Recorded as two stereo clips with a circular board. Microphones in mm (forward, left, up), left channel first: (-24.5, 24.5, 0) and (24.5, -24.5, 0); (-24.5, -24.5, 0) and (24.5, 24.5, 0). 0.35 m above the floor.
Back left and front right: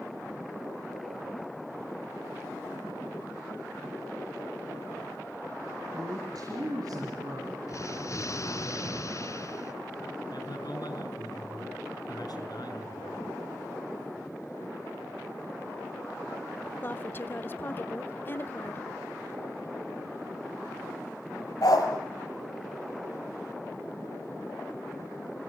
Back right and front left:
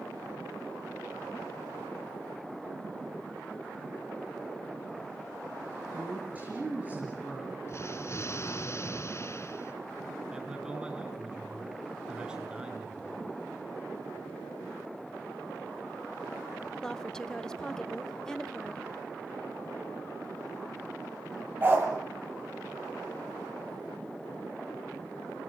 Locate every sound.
5.9 s a woman speaking: 25° right, 6 m
7.7 s an explosion: 175° left, 1.5 m
10.3 s a man speaking: 120° left, 6 m
16.8 s a woman speaking: 150° left, 1.0 m
21.6 s a dog barking: 105° left, 4 m